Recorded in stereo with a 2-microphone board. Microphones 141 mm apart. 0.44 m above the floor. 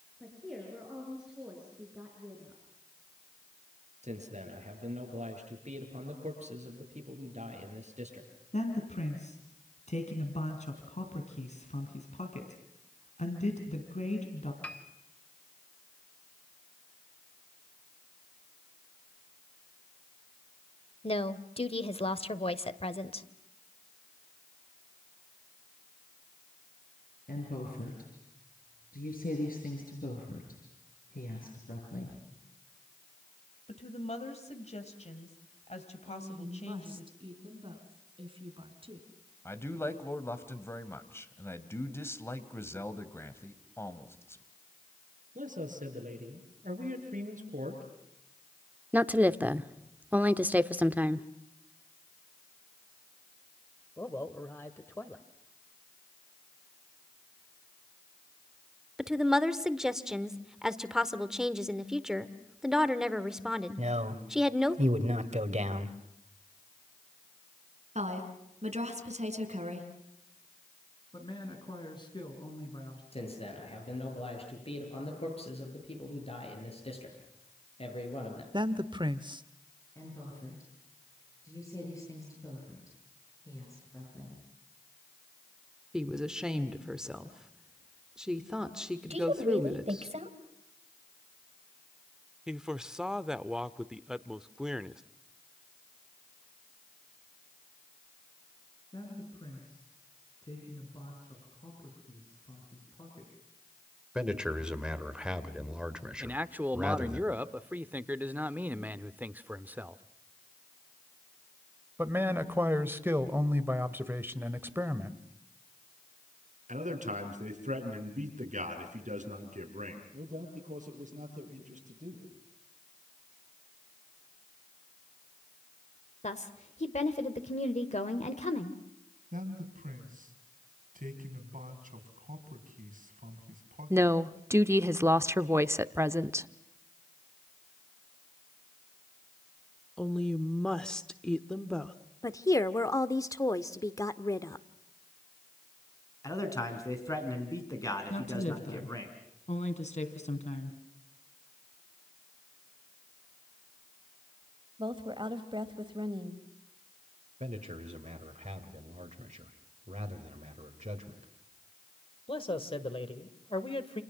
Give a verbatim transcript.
But here were all these toys to be got rid of. Since then, I have been obliged to feed upon the corpses of the people who die in this district. Then the prince, taking a bunch of copper keys from his pocket, undid the great door. No, Duty has lost her voice at present. And Beaufort? Do you say these things to Beaufort? He asked abruptly. But to the mother's suggestions as to possible you changes. Must eat them both, if you are too. I do like Lord Lufton very much, and I do dislike Griselda Grantley almost. Well, so said the lady. Are we at Freeman's Court? Not to live there, only to stay for some time. Bobo arrived at twilight. But to the mother's suggestions as to possible changes in the future, the daughter never responded. No, she had no... He would not go down. Five. Madras potato curry. But man acquires skill only by... Since then, I have been obliged to feed upon the corpses of the people who die in this district. Every one of them. Then the prince. And Beaufort? Do you say these things to Beaufort? He asked abruptly. She was ashamed of herself. She thought she could go through with it. Do you really think so? He foresaw that walk with the utmost clearness. Then the prince, taking a bunch of copper keys from his pocket. Expenditure is a matter of habit in large measure. In actual modern Europe, a freethinker does not mean a man who thinks for himself. But man acquires skill only by observation and experiment. At other times, they threaten and beat the god if he does not give rain. No doubt because it was not their interest to do. Thus, he benefited the community going and coming. Then the prince, taking a bunch of copper keys from his pocket... No, Duty has lost her voice at present. Only you must eat them both. But here were all these toys to be got rid of. At other times, they threaten and beat the god if he does not give rain. Only to stay for some time. Both were out of breath with running. Expenditure is a matter of habit in large measure, rather than a matter of judgment. Bless us, said the lady. Are we at free...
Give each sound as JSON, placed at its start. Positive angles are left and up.
{"t": 0.2, "sound": "a woman speaking", "side_deg": 0, "distance_m": 7.5}
{"t": 4.0, "sound": "a man speaking", "side_deg": -55, "distance_m": 7.0}
{"t": 8.5, "sound": "a man speaking", "side_deg": 55, "distance_m": 3.5}
{"t": 14.6, "sound": "a piano", "side_deg": 10, "distance_m": 2.0}
{"t": 21.0, "sound": "a woman speaking", "side_deg": 45, "distance_m": 1.3}
{"t": 27.3, "sound": "a woman speaking", "side_deg": 80, "distance_m": 6.5}
{"t": 33.7, "sound": "a woman speaking", "side_deg": 50, "distance_m": 2.5}
{"t": 36.0, "sound": "a woman speaking", "side_deg": -40, "distance_m": 4.5}
{"t": 39.5, "sound": "a man speaking", "side_deg": 15, "distance_m": 2.0}
{"t": 45.4, "sound": "a man speaking", "side_deg": -65, "distance_m": 6.5}
{"t": 48.9, "sound": "a woman speaking", "side_deg": -10, "distance_m": 0.9}
{"t": 54.0, "sound": "a man speaking", "side_deg": 15, "distance_m": 1.4}
{"t": 59.0, "sound": "a woman speaking", "side_deg": -5, "distance_m": 1.3}
{"t": 63.8, "sound": "a man speaking", "side_deg": -55, "distance_m": 2.5}
{"t": 68.0, "sound": "a woman speaking", "side_deg": -55, "distance_m": 5.0}
{"t": 71.1, "sound": "a man speaking", "side_deg": 30, "distance_m": 6.0}
{"t": 73.1, "sound": "a man speaking", "side_deg": 45, "distance_m": 9.0}
{"t": 78.5, "sound": "a man speaking", "side_deg": -35, "distance_m": 0.9}
{"t": 80.0, "sound": "a woman speaking", "side_deg": 20, "distance_m": 10.0}
{"t": 85.9, "sound": "a woman speaking", "side_deg": -5, "distance_m": 1.5}
{"t": 89.1, "sound": "a woman speaking", "side_deg": -50, "distance_m": 3.0}
{"t": 92.5, "sound": "a man speaking", "side_deg": -5, "distance_m": 0.8}
{"t": 98.9, "sound": "a man speaking", "side_deg": 30, "distance_m": 7.5}
{"t": 104.2, "sound": "a man speaking", "side_deg": -5, "distance_m": 2.0}
{"t": 106.2, "sound": "a man speaking", "side_deg": -15, "distance_m": 0.9}
{"t": 112.0, "sound": "a man speaking", "side_deg": -15, "distance_m": 1.7}
{"t": 116.7, "sound": "a man speaking", "side_deg": -60, "distance_m": 5.0}
{"t": 120.1, "sound": "a man speaking", "side_deg": -60, "distance_m": 9.5}
{"t": 126.2, "sound": "a woman speaking", "side_deg": 55, "distance_m": 1.5}
{"t": 129.3, "sound": "a man speaking", "side_deg": -70, "distance_m": 4.5}
{"t": 133.9, "sound": "a woman speaking", "side_deg": -20, "distance_m": 0.7}
{"t": 140.0, "sound": "a woman speaking", "side_deg": 5, "distance_m": 1.0}
{"t": 142.2, "sound": "a woman speaking", "side_deg": 20, "distance_m": 1.0}
{"t": 146.2, "sound": "a man speaking", "side_deg": 25, "distance_m": 4.5}
{"t": 148.1, "sound": "a woman speaking", "side_deg": 55, "distance_m": 3.5}
{"t": 154.8, "sound": "a woman speaking", "side_deg": -35, "distance_m": 2.5}
{"t": 157.4, "sound": "a man speaking", "side_deg": -55, "distance_m": 2.5}
{"t": 162.3, "sound": "a man speaking", "side_deg": 40, "distance_m": 2.0}